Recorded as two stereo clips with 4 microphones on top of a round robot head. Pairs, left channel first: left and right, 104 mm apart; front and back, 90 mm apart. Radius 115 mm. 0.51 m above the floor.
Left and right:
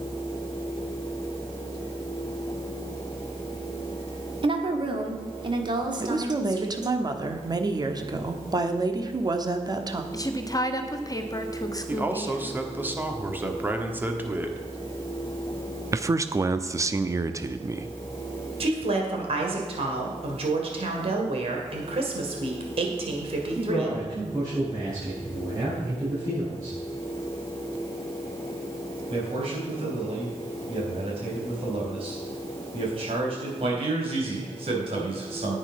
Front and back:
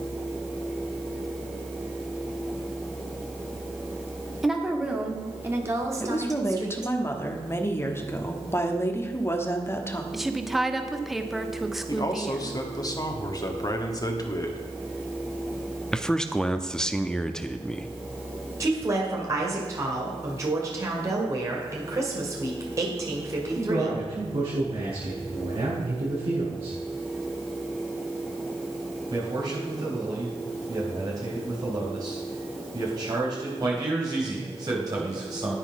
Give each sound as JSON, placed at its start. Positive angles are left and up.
{"t": 4.4, "sound": "a woman speaking", "azimuth_deg": -95, "distance_m": 1.8}
{"t": 6.0, "sound": "a woman speaking", "azimuth_deg": -55, "distance_m": 1.4}
{"t": 10.1, "sound": "a woman speaking", "azimuth_deg": 95, "distance_m": 1.3}
{"t": 11.9, "sound": "a man speaking", "azimuth_deg": -25, "distance_m": 1.8}
{"t": 15.9, "sound": "a man speaking", "azimuth_deg": -75, "distance_m": 0.7}
{"t": 18.6, "sound": "a woman speaking", "azimuth_deg": -120, "distance_m": 2.0}
{"t": 23.6, "sound": "a man speaking", "azimuth_deg": -150, "distance_m": 6.0}
{"t": 29.1, "sound": "a man speaking", "azimuth_deg": -125, "distance_m": 4.0}
{"t": 33.6, "sound": "a man speaking", "azimuth_deg": -125, "distance_m": 4.0}